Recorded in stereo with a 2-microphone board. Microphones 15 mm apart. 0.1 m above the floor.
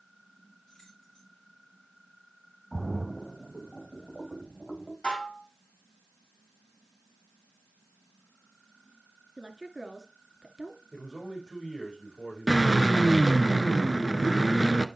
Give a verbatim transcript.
He left your girls, but don't... It was only two years before he...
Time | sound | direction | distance
0.7 | keys jangling | 55° left (ahead or behind) | 5.5 m
2.7 | a splash | 5° left (ahead or behind) | 4 m
5.0 | dishes clattering | 75° left (ahead or behind) | 4 m
9.4 | a woman speaking | 25° right (ahead or behind) | 1.8 m
10.9 | a man speaking | 55° left (ahead or behind) | 6 m
12.5 | a drill | 10° right (ahead or behind) | 0.8 m